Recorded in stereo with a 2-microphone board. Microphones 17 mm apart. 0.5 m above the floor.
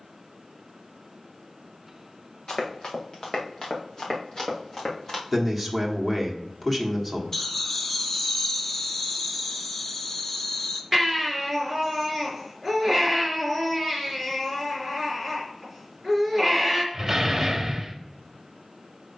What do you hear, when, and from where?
2.5 s running footsteps: 60° left (ahead or behind), 2 m; by 5.2 s 25° left (ahead or behind), 3.5 m
5.3 s a man speaking: 5° left (ahead or behind), 1.4 m
7.3 s laughter: 20° left (ahead or behind), 1.0 m
10.9 s a baby crying: 5° left (ahead or behind), 3.5 m
16.9 s a door slam: 20° right (ahead or behind), 1.0 m